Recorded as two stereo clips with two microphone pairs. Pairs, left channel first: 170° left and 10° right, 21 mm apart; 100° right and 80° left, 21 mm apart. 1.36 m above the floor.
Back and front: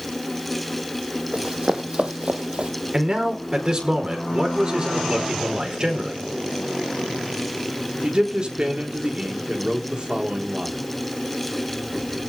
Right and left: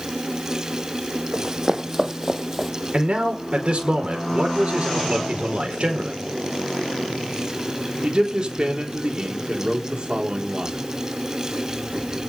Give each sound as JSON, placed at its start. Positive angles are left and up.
{"t": 1.3, "sound": "running footsteps", "azimuth_deg": 20, "distance_m": 2.5}
{"t": 2.9, "sound": "a man speaking", "azimuth_deg": 45, "distance_m": 4.5}
{"t": 8.0, "sound": "a man speaking", "azimuth_deg": 35, "distance_m": 3.5}